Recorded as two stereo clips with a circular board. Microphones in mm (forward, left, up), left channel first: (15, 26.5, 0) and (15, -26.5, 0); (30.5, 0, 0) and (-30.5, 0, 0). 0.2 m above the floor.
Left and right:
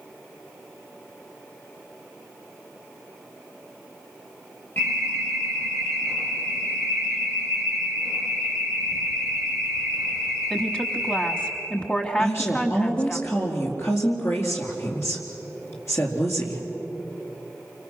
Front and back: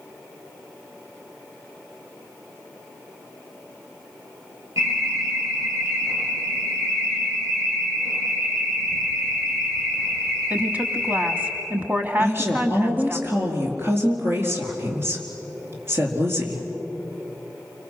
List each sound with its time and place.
4.8 s an alarm: 140° left, 6 m
10.5 s a woman speaking: 140° left, 1.2 m
12.2 s a woman speaking: 125° left, 4.5 m